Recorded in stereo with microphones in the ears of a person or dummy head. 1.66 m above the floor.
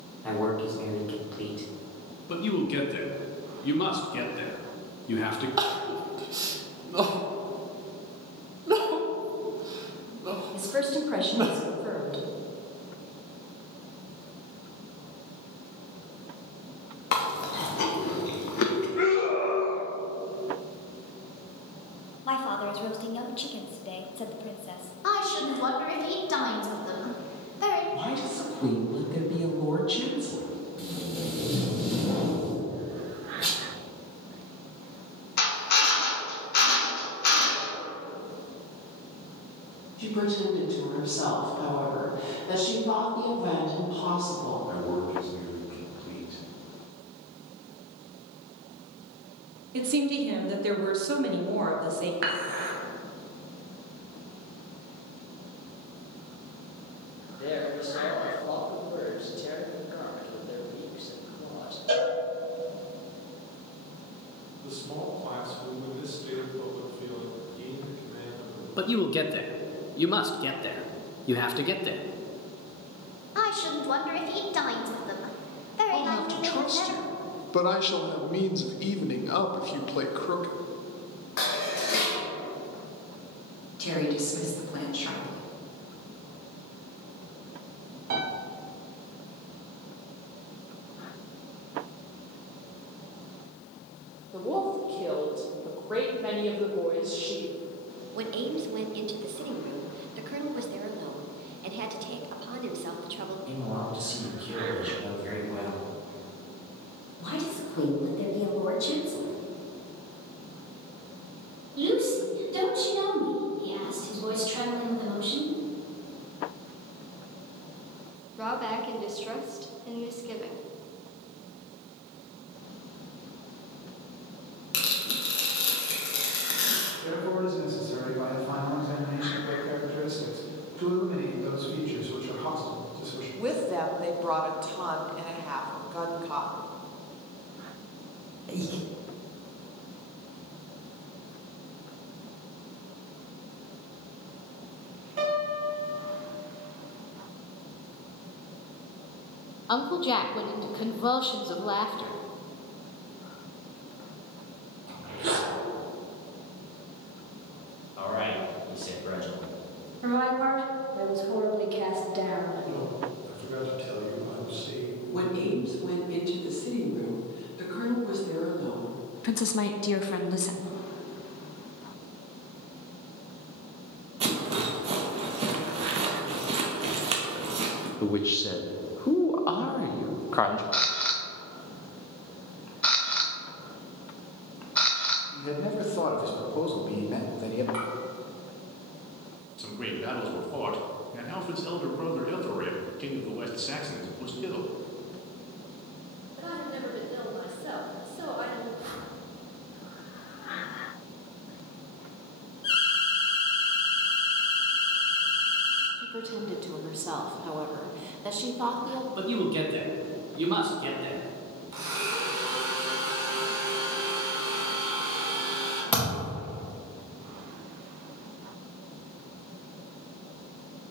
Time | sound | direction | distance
0.2 | a man speaking | 15° left (ahead or behind) | 1.4 m
2.3 | a man speaking | 50° left (ahead or behind) | 0.7 m
5.6 | crying | 15° right (ahead or behind) | 0.5 m
10.5 | a woman speaking | 5° left (ahead or behind) | 0.7 m
17.1 | chewing | 50° left (ahead or behind) | 1.0 m
19.0 | a scream | 45° left (ahead or behind) | 0.7 m
22.2 | a woman speaking | 25° left (ahead or behind) | 0.8 m
25.0 | a woman speaking | 70° left (ahead or behind) | 1.4 m
27.9 | a woman speaking | centre (ahead or behind) | 2.5 m
30.8 | tape being pulled | centre (ahead or behind) | 2.5 m
35.4 | a drill | 60° left (ahead or behind) | 0.9 m
40.0 | a woman speaking | 55° left (ahead or behind) | 1.9 m
44.7 | a man speaking | 25° left (ahead or behind) | 1.4 m
49.7 | a woman speaking | 60° right (ahead or behind) | 1.2 m
52.2 | dishes clattering | 45° right (ahead or behind) | 1.0 m
57.4 | a man speaking | 45° left (ahead or behind) | 0.6 m
61.9 | a cowbell | 60° right (ahead or behind) | 1.9 m
64.6 | a man speaking | 30° right (ahead or behind) | 1.5 m
68.8 | a man speaking | 15° left (ahead or behind) | 0.5 m
73.3 | a woman speaking | 45° left (ahead or behind) | 0.6 m
75.9 | a woman speaking | 55° left (ahead or behind) | 0.7 m
81.4 | dishes clattering | 50° left (ahead or behind) | 1.2 m
83.8 | a woman speaking | 75° left (ahead or behind) | 2.0 m
88.1 | a piano | 40° right (ahead or behind) | 0.8 m
94.3 | a woman speaking | 5° right (ahead or behind) | 0.7 m
98.1 | a woman speaking | 55° right (ahead or behind) | 0.8 m
103.5 | a man speaking | 10° right (ahead or behind) | 1.9 m
107.2 | a woman speaking | 70° left (ahead or behind) | 1.9 m
111.8 | a woman speaking | 20° right (ahead or behind) | 2.5 m
118.4 | a woman speaking | 5° left (ahead or behind) | 0.8 m
124.7 | tearing paper | 80° left | 1.4 m
127.0 | a man speaking | 40° right (ahead or behind) | 1.9 m
133.3 | a woman speaking | 10° right (ahead or behind) | 1.0 m
138.5 | breathing | 5° right (ahead or behind) | 0.7 m
145.2 | a piano | 30° right (ahead or behind) | 1.0 m
149.7 | a woman speaking | 30° left (ahead or behind) | 0.5 m
154.9 | a zipper | 45° right (ahead or behind) | 1.1 m
158.0 | a man speaking | 45° left (ahead or behind) | 1.8 m
160.0 | a woman speaking | 55° right (ahead or behind) | 1.6 m
162.7 | a man speaking | 30° right (ahead or behind) | 1.5 m
165.1 | a woman speaking | 60° left (ahead or behind) | 2.5 m
169.2 | a woman speaking | 60° left (ahead or behind) | 0.6 m
174.2 | a rattle | 25° right (ahead or behind) | 0.8 m
178.0 | a man speaking | 20° left (ahead or behind) | 0.5 m
180.7 | a camera shutter | 15° left (ahead or behind) | 0.6 m
185.3 | a man speaking | 30° left (ahead or behind) | 0.8 m
187.7 | a clink | 20° right (ahead or behind) | 1.5 m
189.6 | a man speaking | centre (ahead or behind) | 1.3 m
196.4 | a woman speaking | 20° right (ahead or behind) | 0.7 m
198.8 | a whoosh | 45° right (ahead or behind) | 1.4 m
202.6 | an alarm | 20° left (ahead or behind) | 1.2 m
206.0 | a woman speaking | 15° right (ahead or behind) | 0.9 m
209.2 | a man speaking | 15° right (ahead or behind) | 1.0 m
211.7 | a blender | 15° right (ahead or behind) | 0.7 m
215.9 | a thud | centre (ahead or behind) | 2 m